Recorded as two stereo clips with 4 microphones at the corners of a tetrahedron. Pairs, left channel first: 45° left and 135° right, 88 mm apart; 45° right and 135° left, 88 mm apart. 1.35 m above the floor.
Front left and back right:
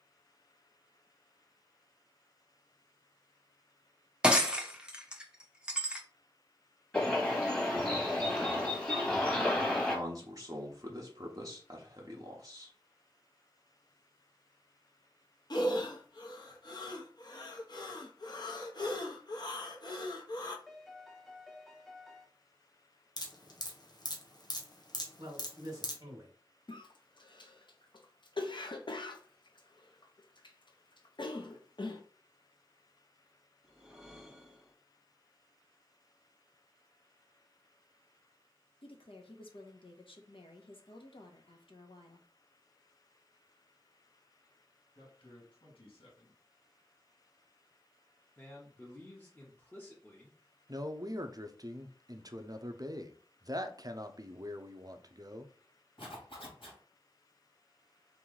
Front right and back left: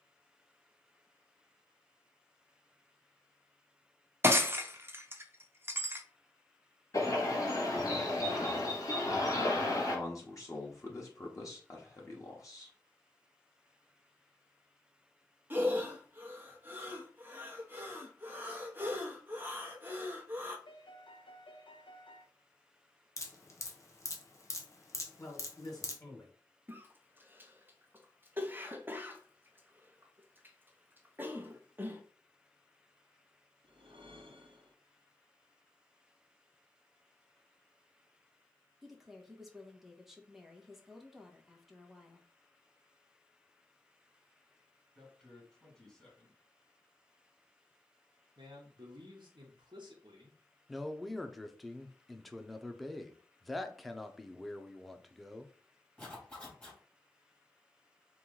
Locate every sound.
4.2 s breaking glass: 160° left, 0.7 m
6.9 s a bird: 30° right, 1.5 m
9.9 s a man speaking: 90° right, 1.0 m
15.5 s breathing: 70° left, 0.9 m
20.7 s a piano: 45° right, 0.8 m
23.2 s dripping: 5° left, 0.9 m
25.2 s a man speaking: 90° right, 1.4 m
26.7 s a cough: 70° left, 0.7 m
33.6 s a whoosh: 140° left, 1.1 m
38.8 s a woman speaking: 50° left, 1.0 m
45.0 s a man speaking: 35° left, 3 m
48.4 s a man speaking: 115° left, 0.8 m
50.7 s a man speaking: 135° right, 0.5 m
56.0 s a zipper: 30° left, 2.5 m